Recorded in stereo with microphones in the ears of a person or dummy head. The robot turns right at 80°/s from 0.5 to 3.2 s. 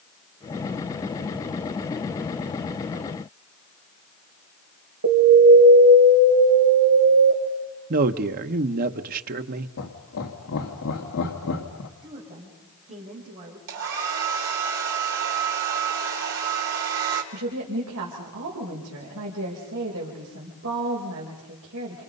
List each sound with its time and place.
5.0 s an alarm: 70° right (ahead or behind), 5 m
7.9 s a man speaking: 45° right (ahead or behind), 1.0 m
9.8 s laughter: 70° left (ahead or behind), 2 m
12.0 s a woman speaking: 35° right (ahead or behind), 6.5 m
13.7 s a hair dryer: 70° right (ahead or behind), 3 m
17.3 s a woman speaking: 75° right (ahead or behind), 4.5 m